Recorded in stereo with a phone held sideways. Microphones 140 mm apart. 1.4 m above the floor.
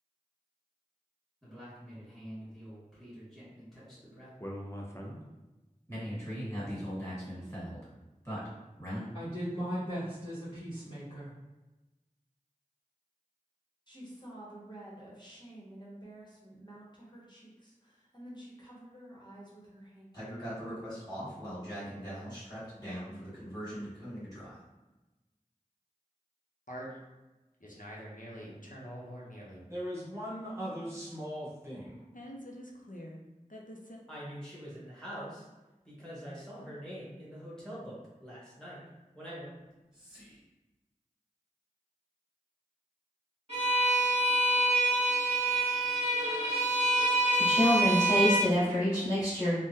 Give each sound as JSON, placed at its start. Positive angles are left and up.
{"t": 1.4, "sound": "a man speaking", "side_deg": 0, "distance_m": 1.8}
{"t": 4.4, "sound": "a man speaking", "side_deg": 20, "distance_m": 0.5}
{"t": 5.9, "sound": "a man speaking", "side_deg": 20, "distance_m": 1.4}
{"t": 9.1, "sound": "a woman speaking", "side_deg": 50, "distance_m": 1.5}
{"t": 13.9, "sound": "a woman speaking", "side_deg": 30, "distance_m": 0.9}
{"t": 20.1, "sound": "a man speaking", "side_deg": 30, "distance_m": 1.9}
{"t": 26.7, "sound": "a man speaking", "side_deg": 75, "distance_m": 0.7}
{"t": 29.7, "sound": "a man speaking", "side_deg": -20, "distance_m": 1.0}
{"t": 32.1, "sound": "a woman speaking", "side_deg": 70, "distance_m": 0.5}
{"t": 34.1, "sound": "a woman speaking", "side_deg": 5, "distance_m": 1.2}
{"t": 39.6, "sound": "whispering", "side_deg": -5, "distance_m": 1.3}
{"t": 43.5, "sound": "a violin", "side_deg": -45, "distance_m": 1.2}
{"t": 47.4, "sound": "a woman speaking", "side_deg": 30, "distance_m": 1.8}